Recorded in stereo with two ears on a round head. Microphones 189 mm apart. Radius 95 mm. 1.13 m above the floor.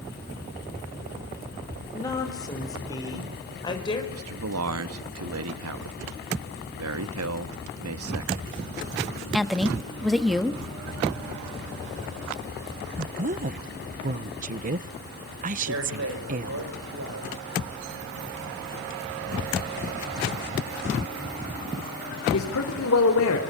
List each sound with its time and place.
1.9 s a woman speaking: 15° left (ahead or behind), 4.5 m; by 4.0 s 20° left (ahead or behind), 6 m
4.1 s a man speaking: 75° right (ahead or behind), 1.3 m
9.3 s a woman speaking: centre (ahead or behind), 1.6 m
13.0 s a woman speaking: 40° right (ahead or behind), 0.7 m
15.7 s a man speaking: 75° right (ahead or behind), 5.5 m
22.3 s a man speaking: 70° left (ahead or behind), 4 m